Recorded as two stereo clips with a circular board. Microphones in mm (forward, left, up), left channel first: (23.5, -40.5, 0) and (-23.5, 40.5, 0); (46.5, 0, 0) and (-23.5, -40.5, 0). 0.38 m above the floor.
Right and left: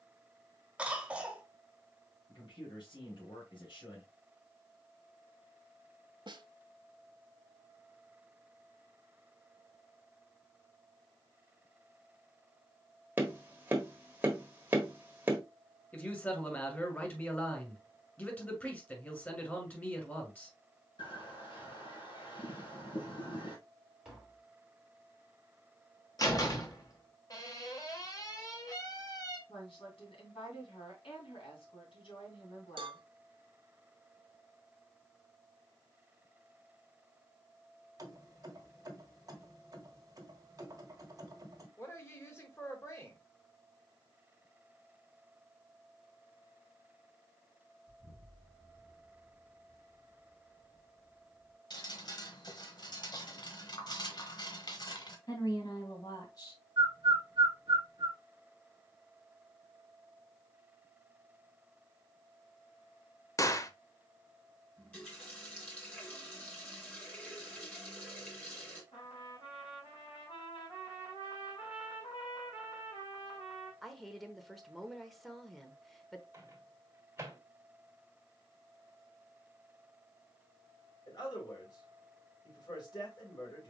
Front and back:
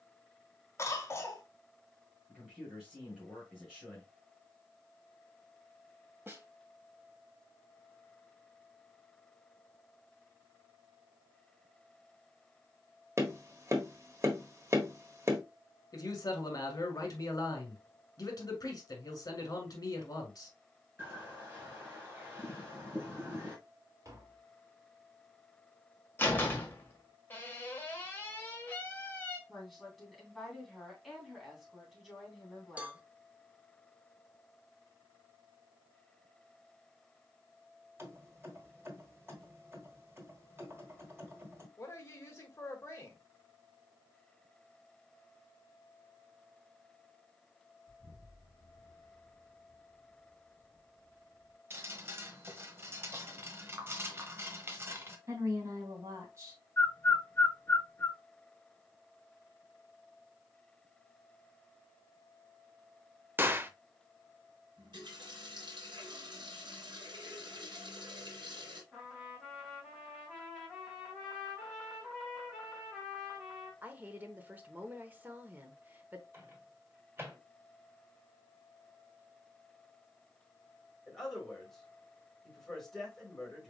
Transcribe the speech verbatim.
The computer seemed to work as it should. If you settle the matter, write me a line. Give it to the priest, and he'll send it on to me at once. Von Schlichten invited her and her escort to join him and Blount. What are you using for a bring? Henry and I will watch. I hated him the first moment I saw him, but... In other words, he prefers death and murder to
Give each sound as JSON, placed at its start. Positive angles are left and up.
{"t": 0.8, "sound": "a cough", "azimuth_deg": 50, "distance_m": 1.1}
{"t": 2.3, "sound": "a man speaking", "azimuth_deg": -70, "distance_m": 3.0}
{"t": 6.3, "sound": "a snare drum", "azimuth_deg": 150, "distance_m": 0.9}
{"t": 13.2, "sound": "tapping", "azimuth_deg": 180, "distance_m": 1.3}
{"t": 15.9, "sound": "a man speaking", "azimuth_deg": 5, "distance_m": 1.9}
{"t": 21.0, "sound": "a bird", "azimuth_deg": -85, "distance_m": 2.5}
{"t": 24.1, "sound": "tapping", "azimuth_deg": -160, "distance_m": 1.8}
{"t": 26.2, "sound": "a door slam", "azimuth_deg": -30, "distance_m": 1.2}
{"t": 29.5, "sound": "a woman speaking", "azimuth_deg": -60, "distance_m": 2.5}
{"t": 32.8, "sound": "a cowbell", "azimuth_deg": 135, "distance_m": 0.5}
{"t": 38.0, "sound": "keys jangling", "azimuth_deg": 160, "distance_m": 1.4}
{"t": 41.8, "sound": "a woman speaking", "azimuth_deg": -10, "distance_m": 1.5}
{"t": 47.9, "sound": "an explosion", "azimuth_deg": -65, "distance_m": 4.5}
{"t": 51.7, "sound": "dripping", "azimuth_deg": -95, "distance_m": 0.9}
{"t": 55.3, "sound": "a woman speaking", "azimuth_deg": -100, "distance_m": 2.5}
{"t": 56.8, "sound": "a bird", "azimuth_deg": 85, "distance_m": 0.7}
{"t": 63.4, "sound": "a gunshot", "azimuth_deg": -95, "distance_m": 0.5}
{"t": 64.8, "sound": "a running tap", "azimuth_deg": -135, "distance_m": 2.5}
{"t": 68.9, "sound": "a trumpet", "azimuth_deg": -65, "distance_m": 3.5}
{"t": 73.8, "sound": "a woman speaking", "azimuth_deg": -145, "distance_m": 0.8}
{"t": 76.3, "sound": "a microwave", "azimuth_deg": 170, "distance_m": 1.5}
{"t": 81.1, "sound": "a man speaking", "azimuth_deg": -60, "distance_m": 2.0}